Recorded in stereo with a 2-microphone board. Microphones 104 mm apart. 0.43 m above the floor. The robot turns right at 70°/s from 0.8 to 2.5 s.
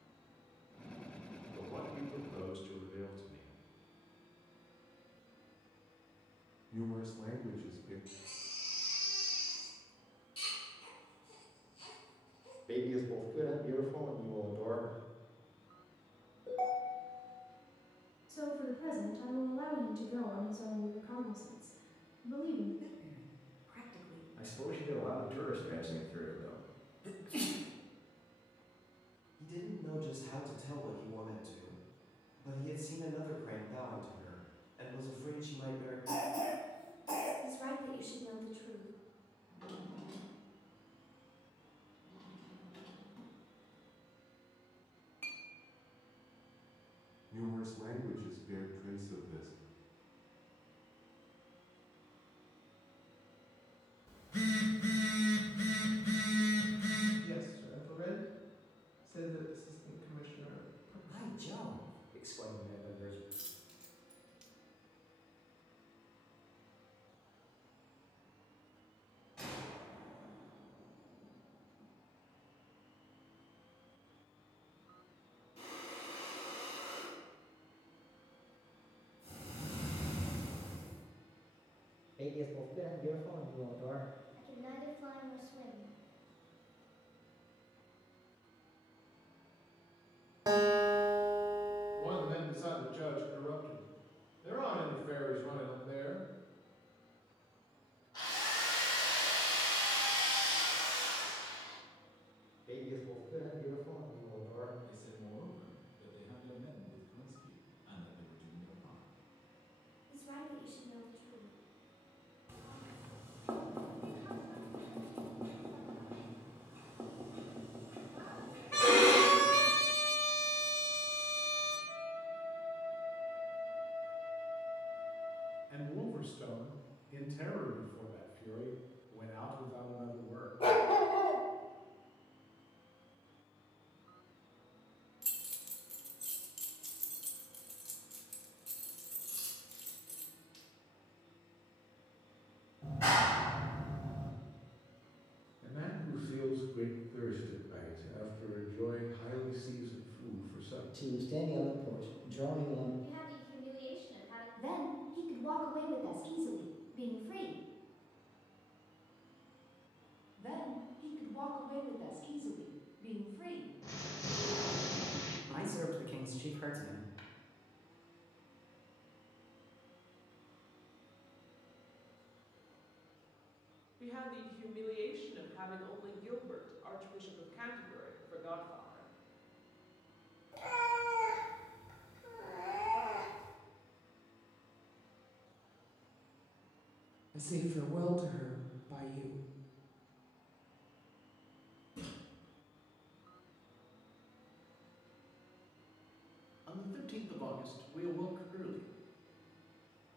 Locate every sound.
1.6 s a man speaking: 20° right (ahead or behind), 0.9 m; by 3.6 s 5° left (ahead or behind), 0.9 m
6.7 s a man speaking: 5° left (ahead or behind), 1.1 m
8.1 s a baby crying: 55° left (ahead or behind), 1.1 m
12.7 s a man speaking: centre (ahead or behind), 0.9 m
16.5 s a ringtone: 15° left (ahead or behind), 1.0 m
18.3 s a woman speaking: 35° left (ahead or behind), 1.8 m
22.8 s a woman speaking: 15° right (ahead or behind), 0.8 m
24.4 s a man speaking: 20° left (ahead or behind), 0.8 m
27.0 s a sneeze: 15° left (ahead or behind), 0.7 m
29.4 s a man speaking: 25° left (ahead or behind), 1.6 m
36.1 s a cough: 40° left (ahead or behind), 1.5 m
37.4 s a woman speaking: 25° left (ahead or behind), 1.4 m
39.5 s a drawer: 5° left (ahead or behind), 1.3 m
45.2 s a clink: 20° left (ahead or behind), 0.5 m
47.3 s a man speaking: 35° right (ahead or behind), 0.9 m
54.1 s a phone buzzing: 25° left (ahead or behind), 0.7 m
57.2 s a woman speaking: 35° left (ahead or behind), 1.7 m
61.1 s a man speaking: 20° left (ahead or behind), 0.9 m
63.3 s a dropped coin: 10° right (ahead or behind), 0.6 m
69.4 s a gunshot: 5° left (ahead or behind), 1.3 m
75.6 s breathing: 75° left (ahead or behind), 1.8 m
82.2 s a man speaking: 5° right (ahead or behind), 1.4 m
84.4 s a woman speaking: 25° right (ahead or behind), 0.9 m
90.5 s a guitar: 35° right (ahead or behind), 0.5 m
92.0 s a man speaking: 15° left (ahead or behind), 1.2 m
98.1 s a drill: 40° left (ahead or behind), 1.3 m
102.7 s a man speaking: 20° left (ahead or behind), 1.8 m
104.8 s a man speaking: 45° left (ahead or behind), 1.9 m
110.1 s a woman speaking: 60° left (ahead or behind), 2.0 m
112.5 s knocking: 25° right (ahead or behind), 0.5 m
118.7 s a violin: 20° left (ahead or behind), 1.5 m
121.9 s a flute: 5° right (ahead or behind), 1.3 m
125.7 s a man speaking: 15° left (ahead or behind), 0.8 m
130.6 s a dog barking: 60° left (ahead or behind), 0.5 m
135.2 s keys jangling: centre (ahead or behind), 0.5 m
139.3 s a dropped coin: centre (ahead or behind), 1.6 m
142.8 s a clap: 25° left (ahead or behind), 1.6 m
145.6 s a man speaking: 45° left (ahead or behind), 1.0 m
150.9 s a man speaking: 5° left (ahead or behind), 1.4 m
153.0 s a woman speaking: 50° left (ahead or behind), 1.8 m
154.6 s a woman speaking: 20° left (ahead or behind), 1.4 m
160.4 s a woman speaking: 15° left (ahead or behind), 1.1 m
163.8 s an explosion: 30° left (ahead or behind), 0.5 m
165.5 s a man speaking: 20° right (ahead or behind), 0.7 m
167.2 s tapping: 35° left (ahead or behind), 0.8 m
174.0 s a woman speaking: 5° left (ahead or behind), 0.8 m
180.5 s a cat meowing: 30° left (ahead or behind), 0.9 m
187.3 s a woman speaking: 20° right (ahead or behind), 0.8 m
192.0 s a splash: 35° left (ahead or behind), 1.5 m
196.7 s a man speaking: 15° left (ahead or behind), 0.8 m